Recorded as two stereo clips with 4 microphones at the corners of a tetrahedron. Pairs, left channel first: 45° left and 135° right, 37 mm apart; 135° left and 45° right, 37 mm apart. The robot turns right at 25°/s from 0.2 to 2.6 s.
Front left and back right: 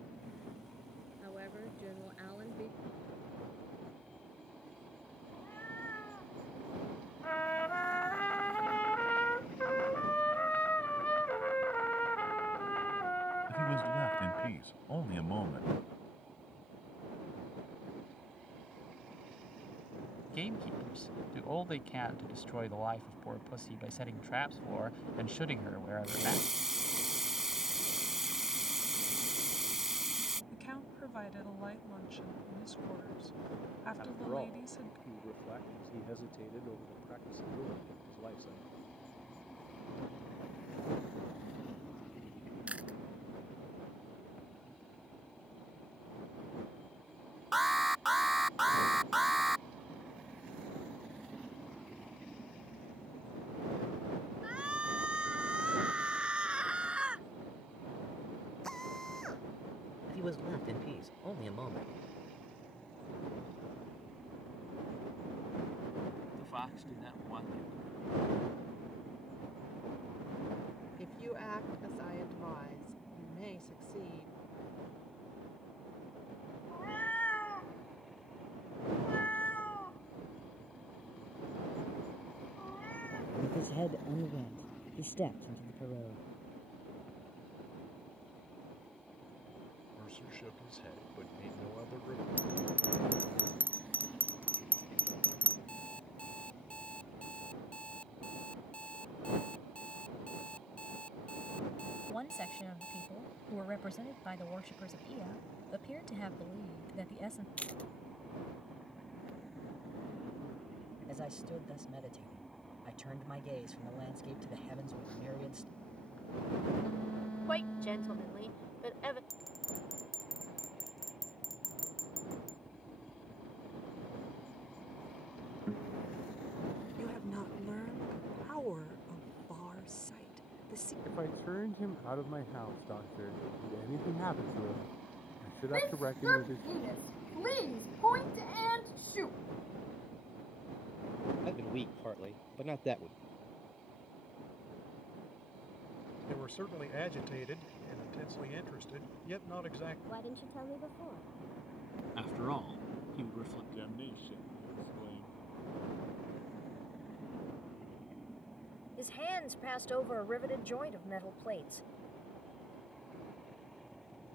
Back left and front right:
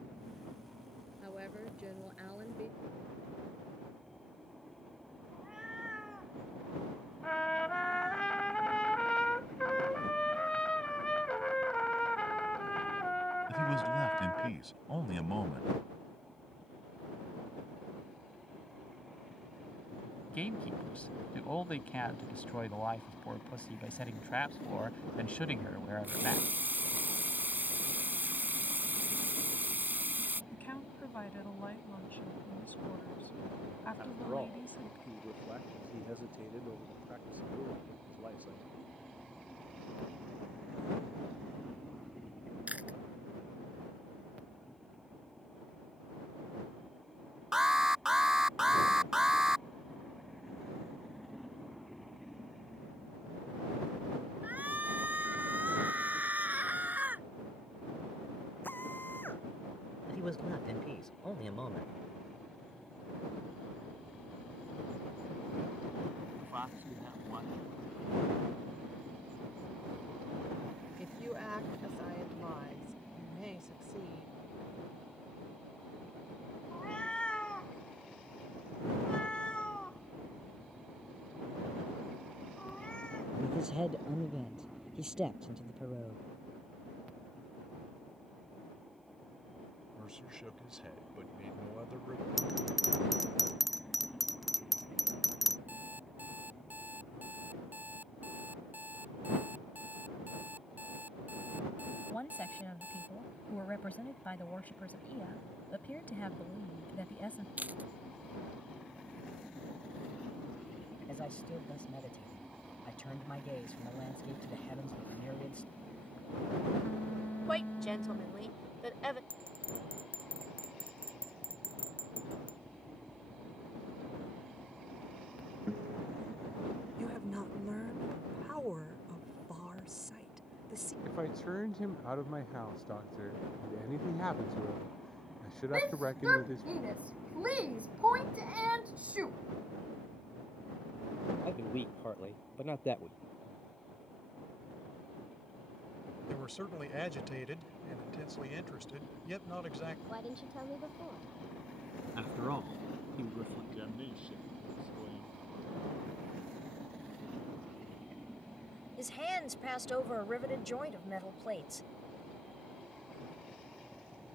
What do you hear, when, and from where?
1.2 s a woman speaking: 115° right; by 2.7 s 80° right
5.3 s a cat meowing: 25° left
7.2 s a trumpet: 80° left
13.5 s a man speaking: 40° left
20.3 s a man speaking: 100° left
26.0 s a running tap: 55° right
30.5 s a woman speaking: 125° left
34.0 s a man speaking: 5° right
42.7 s chewing: 85° right
47.5 s an alarm: 65° right
54.4 s a shout: 75° right
58.6 s a drill: 120° left
60.1 s a man speaking: 125° left
66.3 s a man speaking: 50° right
71.0 s a woman speaking: 5° left
76.7 s a cat meowing: 80° left
83.3 s a man speaking: 25° left
90.0 s a man speaking: 10° left
92.4 s a bell: 130° right
95.7 s an alarm clock: 10° right
102.1 s a woman speaking: 120° left
107.6 s chewing: 5° right
111.1 s a man speaking: 170° left
114.7 s a phone buzzing: 105° left
117.5 s a woman speaking: 65° left
119.3 s a bell: 40° right
125.7 s a guitar: 85° right
127.0 s a woman speaking: 15° left
131.1 s a man speaking: 60° left
135.7 s a shout: 5° left
141.4 s a man speaking: 120° left
146.3 s a man speaking: 50° left
150.1 s a woman speaking: 20° left
152.2 s a man speaking: 55° right
153.7 s a man speaking: 15° left
159.0 s a woman speaking: 50° left